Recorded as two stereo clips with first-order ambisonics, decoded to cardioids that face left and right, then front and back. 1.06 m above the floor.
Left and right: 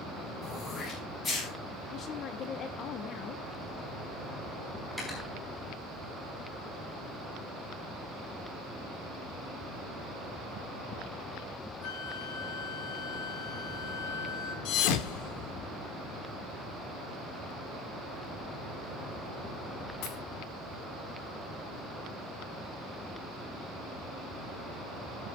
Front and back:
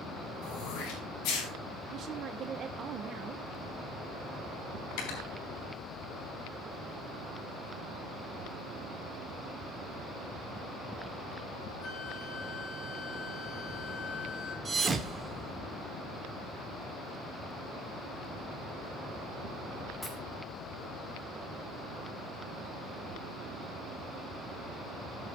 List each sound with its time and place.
0.4 s throat clearing: 25° left, 6.5 m
1.9 s a woman speaking: 135° left, 0.6 m
4.9 s cutlery clinking: straight ahead, 5 m
11.8 s a flute: 60° left, 2 m
14.7 s a thud: 105° left, 1.2 m
20.0 s a pop: 85° left, 2.5 m